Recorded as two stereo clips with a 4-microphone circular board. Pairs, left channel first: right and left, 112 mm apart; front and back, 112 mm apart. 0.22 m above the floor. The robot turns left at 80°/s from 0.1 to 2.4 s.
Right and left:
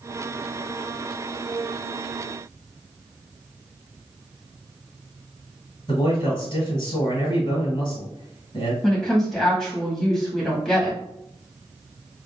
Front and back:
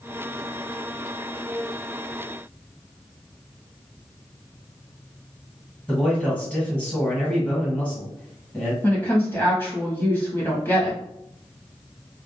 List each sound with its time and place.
5.9 s a man speaking: 75° right, 1.6 m
8.8 s a woman speaking: 15° right, 1.1 m